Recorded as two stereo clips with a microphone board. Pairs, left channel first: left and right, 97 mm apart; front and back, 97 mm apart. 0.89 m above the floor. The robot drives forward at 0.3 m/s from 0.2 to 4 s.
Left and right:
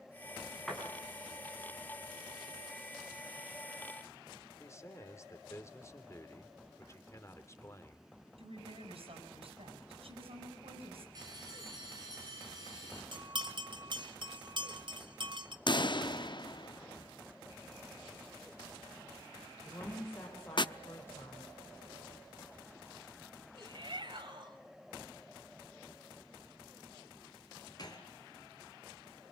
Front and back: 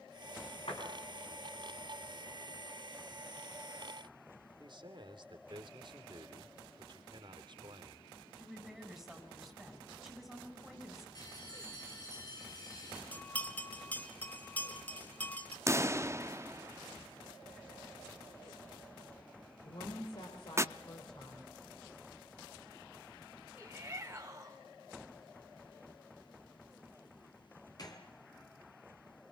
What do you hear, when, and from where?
0.7 s a door slam: straight ahead, 7 m
4.6 s a man speaking: 150° left, 2.5 m
8.4 s a woman speaking: 90° right, 7.5 m
11.2 s a bell: 45° right, 9.5 m
13.1 s a bell: 70° right, 1.4 m
15.7 s a pop: 120° left, 0.6 m
19.6 s a woman speaking: 25° left, 5 m
23.6 s a shout: 110° right, 3.5 m
27.8 s a gunshot: 45° left, 4 m